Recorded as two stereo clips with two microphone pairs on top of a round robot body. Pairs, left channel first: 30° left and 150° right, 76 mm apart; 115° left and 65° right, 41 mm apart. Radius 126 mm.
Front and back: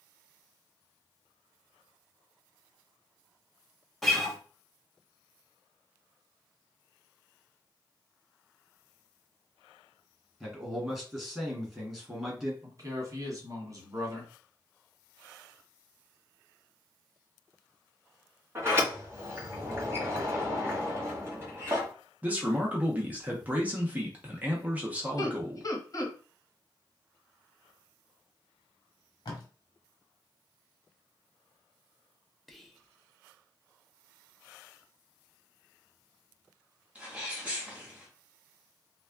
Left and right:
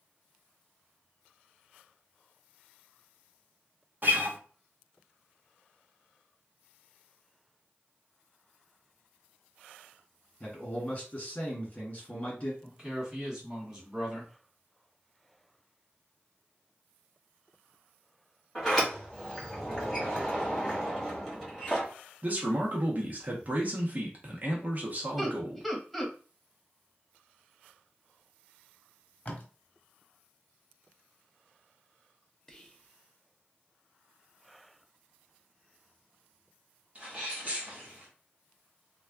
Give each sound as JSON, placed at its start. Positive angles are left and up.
{"t": 4.0, "sound": "a guitar", "azimuth_deg": -70, "distance_m": 1.0}
{"t": 10.4, "sound": "a man speaking", "azimuth_deg": 135, "distance_m": 1.8}
{"t": 12.6, "sound": "a man speaking", "azimuth_deg": -140, "distance_m": 1.8}
{"t": 18.6, "sound": "a sliding door", "azimuth_deg": -170, "distance_m": 1.6}
{"t": 22.2, "sound": "a man speaking", "azimuth_deg": -100, "distance_m": 0.8}
{"t": 25.2, "sound": "laughter", "azimuth_deg": 40, "distance_m": 1.5}
{"t": 29.2, "sound": "tape being pulled", "azimuth_deg": 65, "distance_m": 0.8}
{"t": 32.5, "sound": "whispering", "azimuth_deg": 140, "distance_m": 0.7}
{"t": 37.0, "sound": "a sneeze", "azimuth_deg": -100, "distance_m": 1.6}